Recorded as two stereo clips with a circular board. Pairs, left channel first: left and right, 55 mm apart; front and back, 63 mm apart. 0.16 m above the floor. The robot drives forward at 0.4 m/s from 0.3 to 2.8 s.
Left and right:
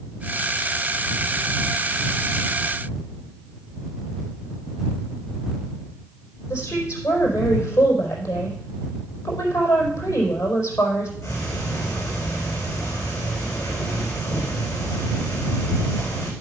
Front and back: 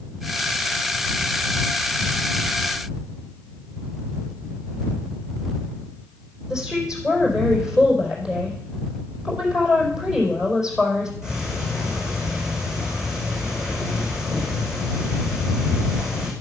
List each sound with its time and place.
6.5 s a woman speaking: 100° left, 5 m
11.2 s ticking: 105° left, 5 m